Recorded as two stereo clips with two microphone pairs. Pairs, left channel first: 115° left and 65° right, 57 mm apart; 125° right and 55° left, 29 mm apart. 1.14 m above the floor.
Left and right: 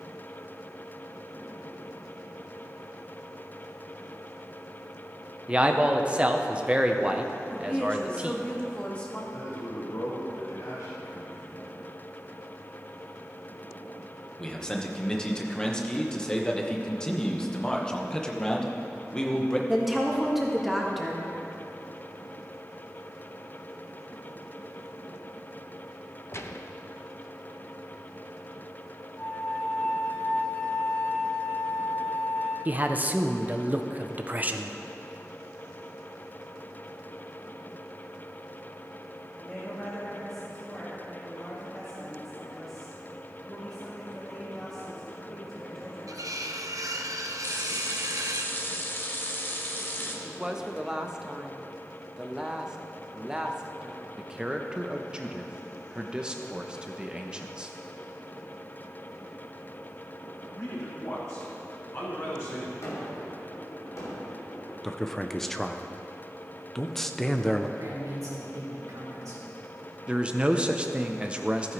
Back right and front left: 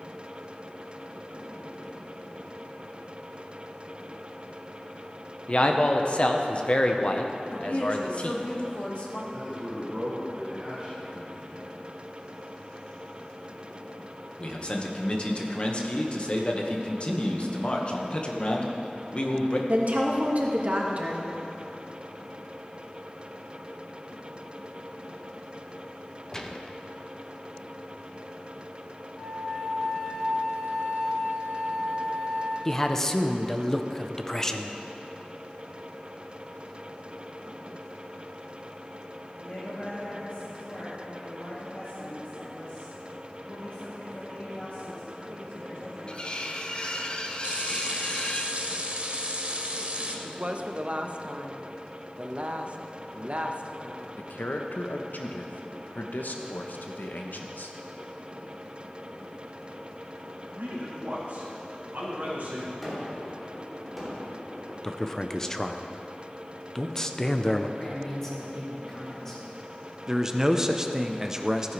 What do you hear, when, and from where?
5.5 s a man speaking: 120° right, 0.7 m
7.5 s a woman speaking: 175° right, 1.7 m
9.3 s a man speaking: 115° left, 2.5 m
14.4 s a man speaking: 170° right, 1.1 m
19.7 s a woman speaking: 25° left, 1.6 m
26.3 s a gunshot: 160° left, 0.6 m
29.2 s a flute: straight behind, 3 m
32.6 s a man speaking: 60° right, 0.6 m
39.4 s a woman speaking: 160° right, 1.9 m
46.1 s cutlery clinking: 65° right, 0.7 m
47.4 s frying: 80° left, 1.2 m
50.2 s a woman speaking: 15° left, 0.7 m
54.2 s a man speaking: 140° right, 0.7 m
60.5 s a man speaking: 85° left, 3.5 m
62.8 s a gunshot: 145° left, 3 m
64.8 s a man speaking: 175° right, 0.5 m
67.8 s a man speaking: 50° right, 2.5 m
70.1 s a man speaking: straight ahead, 0.6 m